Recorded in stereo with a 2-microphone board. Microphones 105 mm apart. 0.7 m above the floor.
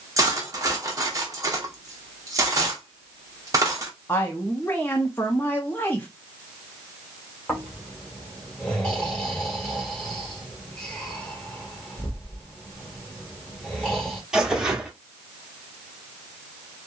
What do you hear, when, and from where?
0.2 s cutlery clinking: 35° right (ahead or behind), 0.9 m
4.1 s a woman speaking: 20° left (ahead or behind), 0.9 m
7.5 s snoring: 5° left (ahead or behind), 1.5 m
14.3 s tearing paper: 5° right (ahead or behind), 0.7 m